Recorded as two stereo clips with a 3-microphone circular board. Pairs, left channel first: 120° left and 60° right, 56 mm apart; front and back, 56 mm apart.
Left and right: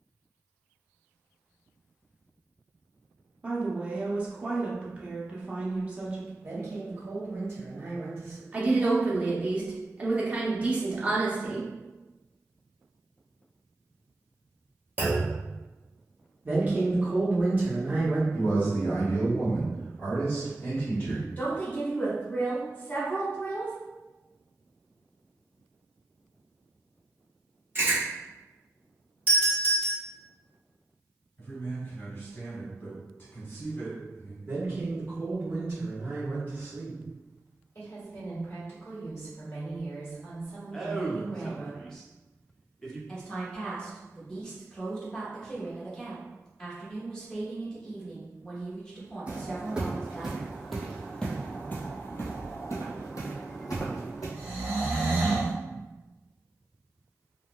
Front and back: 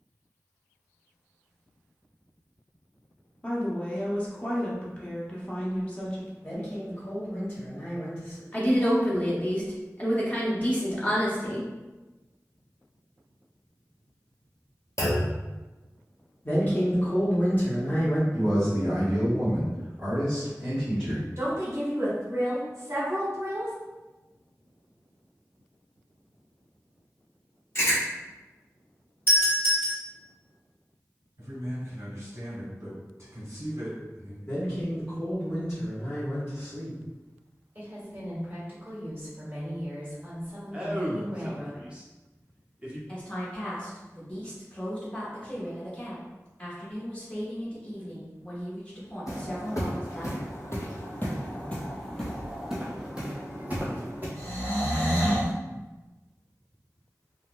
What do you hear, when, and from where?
3.4 s a woman speaking: 30° right, 0.7 m
6.4 s a man speaking: 35° right, 2.0 m
8.5 s a woman speaking: 25° right, 0.7 m
15.0 s a clunk: 5° right, 0.8 m
16.4 s a man speaking: 25° right, 0.8 m
18.3 s a man speaking: 100° left, 1.7 m
21.4 s a woman speaking: 175° left, 1.3 m
27.8 s chewing: 20° right, 1.6 m
29.3 s a doorbell: 10° right, 1.9 m
31.4 s a man speaking: 160° left, 1.9 m
34.5 s a man speaking: 15° right, 1.2 m
37.8 s a woman speaking: 135° left, 1.9 m
40.7 s a man speaking: 175° left, 0.7 m
43.1 s a woman speaking: 55° left, 1.0 m
49.3 s footsteps: 10° left, 1.6 m; by 54.3 s 125° left, 1.6 m
54.4 s snoring: 10° right, 1.2 m